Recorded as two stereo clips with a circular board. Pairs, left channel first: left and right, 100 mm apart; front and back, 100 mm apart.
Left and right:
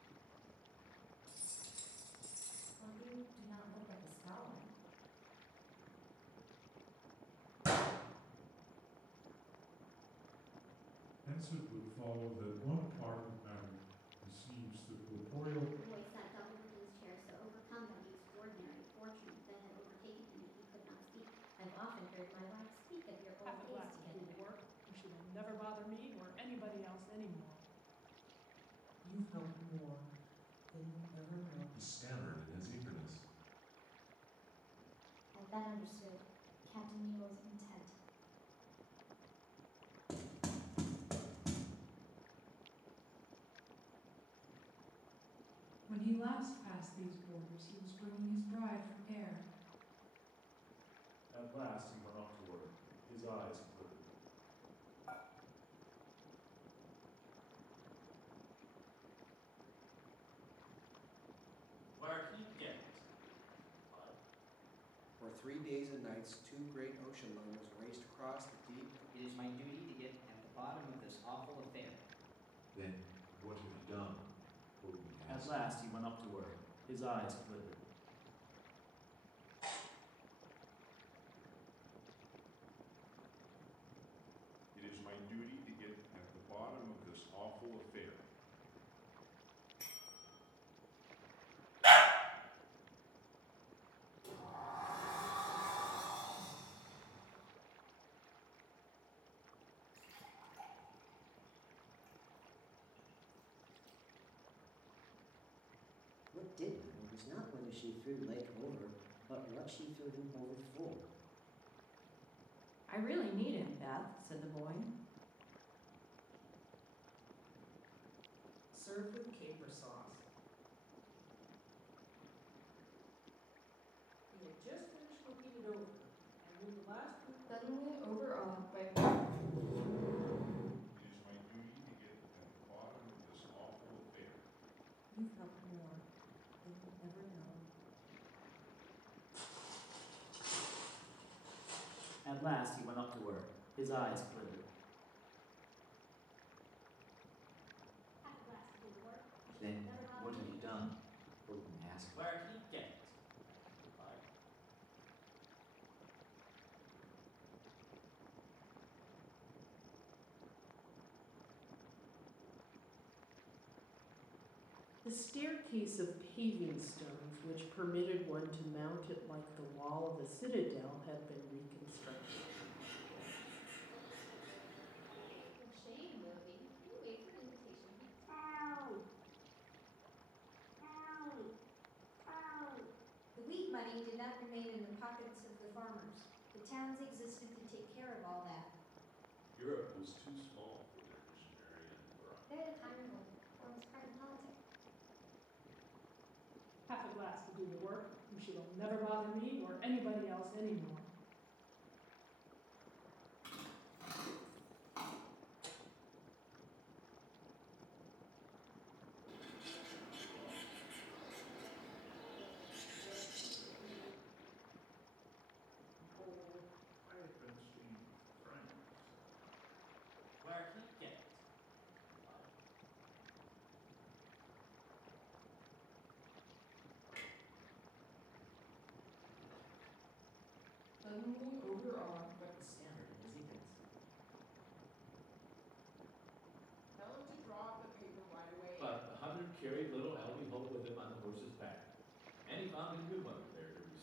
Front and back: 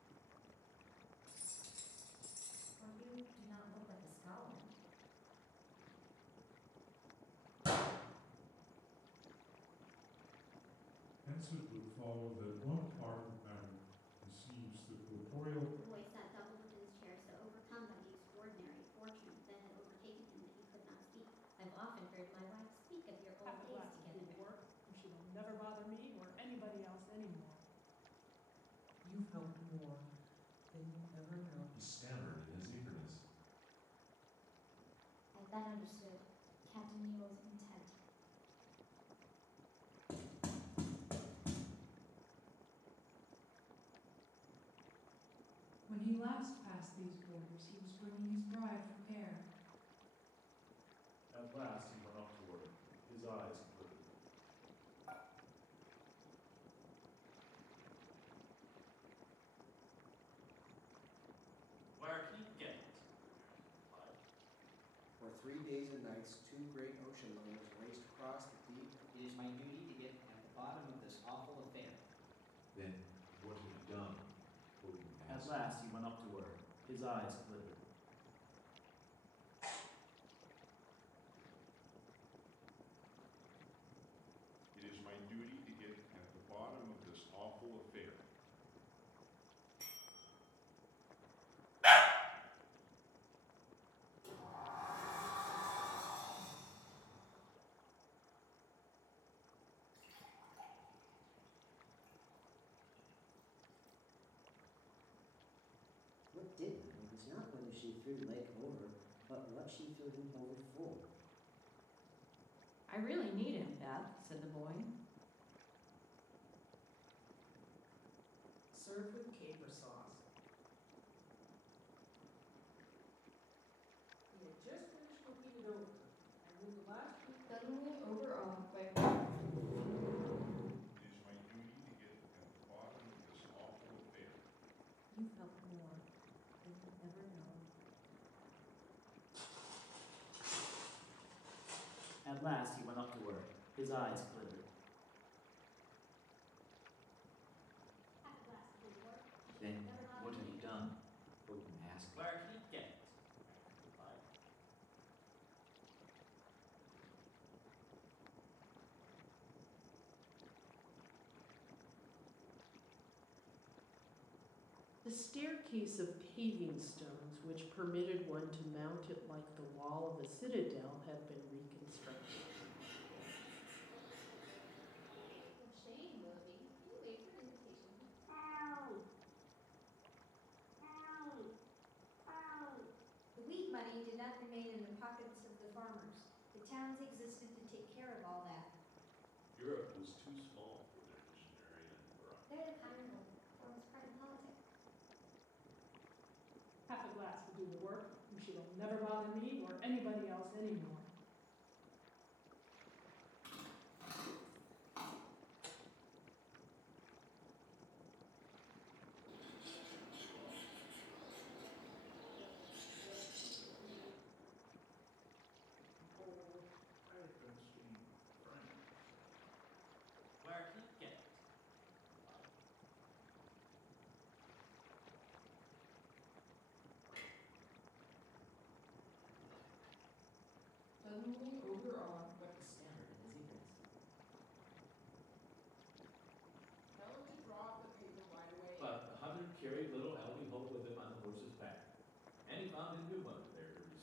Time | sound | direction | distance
1.3 | keys jangling | 70° left | 1.0 m
2.8 | a woman speaking | 85° left | 2.5 m
7.7 | a gunshot | 145° right | 1.9 m
11.2 | a man speaking | 55° left | 2.5 m
15.8 | a woman speaking | 65° left | 0.8 m
21.6 | a woman speaking | 60° left | 0.7 m
23.4 | a woman speaking | 15° left | 0.7 m
29.0 | a woman speaking | 80° left | 2.0 m
31.7 | a man speaking | 40° left | 2.5 m
35.3 | a woman speaking | 40° left | 1.4 m
40.1 | knocking | straight ahead | 0.8 m
45.9 | a woman speaking | 25° left | 1.4 m
51.3 | a man speaking | 75° left | 2 m
55.1 | dishes clattering | 145° left | 0.7 m
62.0 | a man speaking | 90° left | 1.9 m
65.2 | a man speaking | 175° right | 0.7 m
69.1 | a man speaking | 145° right | 0.9 m
72.8 | a man speaking | 60° right | 1.2 m
75.3 | a man speaking | 175° right | 0.7 m
79.6 | tearing paper | 60° left | 1.0 m
84.8 | a man speaking | 120° left | 0.7 m
89.8 | a bell | 40° left | 2.5 m
91.8 | a dog barking | 100° right | 0.7 m
94.2 | a sliding door | 60° left | 1.1 m
99.9 | a splash | 160° right | 1.1 m
106.3 | a man speaking | straight behind | 0.9 m
112.9 | a woman speaking | 60° left | 0.7 m
118.7 | a woman speaking | 25° left | 1.8 m
124.3 | a woman speaking | 140° right | 1.7 m
127.5 | a woman speaking | 30° left | 1.9 m
128.9 | a sliding door | 65° left | 1.9 m
130.9 | a man speaking | 80° left | 2 m
135.1 | a woman speaking | 110° left | 0.6 m
139.3 | footsteps | 145° left | 0.8 m
142.2 | a man speaking | 50° left | 0.8 m
148.2 | a woman speaking | 135° right | 1.8 m
149.6 | a man speaking | 110° right | 0.9 m
152.2 | a man speaking | 60° left | 1.1 m
165.1 | a woman speaking | 120° left | 0.6 m
171.9 | a bird | 130° left | 1.3 m
175.6 | a woman speaking | 135° right | 1.6 m
178.1 | a cat meowing | 30° left | 1.9 m
183.4 | a woman speaking | 125° left | 1.3 m
189.6 | a man speaking | 80° left | 2 m
192.5 | a woman speaking | 10° left | 1.8 m
196.9 | a woman speaking | 135° right | 0.8 m
203.4 | chewing | 50° left | 1.4 m
205.6 | tearing paper | 110° right | 0.8 m
209.3 | a bird | straight behind | 0.7 m
216.0 | a man speaking | 25° left | 2 m
220.4 | a man speaking | 105° right | 1.2 m
227.1 | a clunk | 30° left | 1.1 m
231.0 | a woman speaking | 25° left | 2.0 m
232.6 | a man speaking | 35° left | 2.5 m
237.0 | a woman speaking | 30° left | 1.3 m
238.8 | a man speaking | 145° right | 1.5 m